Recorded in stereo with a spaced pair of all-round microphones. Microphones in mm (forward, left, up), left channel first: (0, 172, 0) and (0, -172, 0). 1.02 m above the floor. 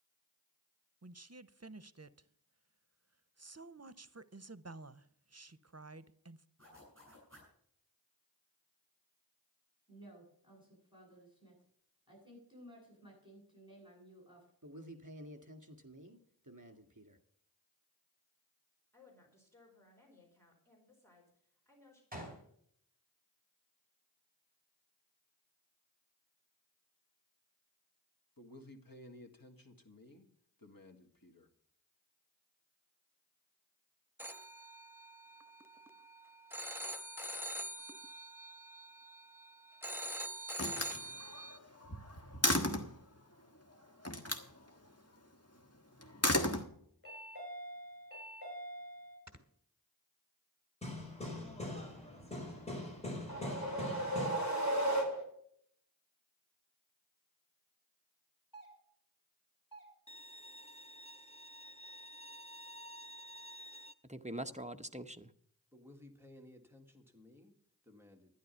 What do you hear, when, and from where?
1.0 s a woman speaking: 45° right (ahead or behind), 0.6 m
6.6 s a zipper: 35° right (ahead or behind), 7.5 m
9.9 s a woman speaking: 10° right (ahead or behind), 10 m
14.6 s a man speaking: 55° right (ahead or behind), 2 m
18.9 s a woman speaking: 5° left (ahead or behind), 4.5 m
22.1 s a gunshot: 25° right (ahead or behind), 3.5 m
28.4 s a man speaking: 65° left (ahead or behind), 1.8 m
34.2 s a phone ringing: 5° right (ahead or behind), 0.7 m
40.6 s a door slam: 40° left (ahead or behind), 1.5 m
47.0 s a chime: 25° right (ahead or behind), 8.5 m
49.3 s snoring: 45° right (ahead or behind), 1.5 m
50.8 s hammering: 15° left (ahead or behind), 5 m
53.3 s a whoosh: 50° left (ahead or behind), 3 m
58.5 s a doorbell: 60° left (ahead or behind), 9.5 m
60.1 s a violin: 15° left (ahead or behind), 0.7 m
64.0 s a man speaking: 20° right (ahead or behind), 0.7 m
65.7 s a man speaking: 5° right (ahead or behind), 1.7 m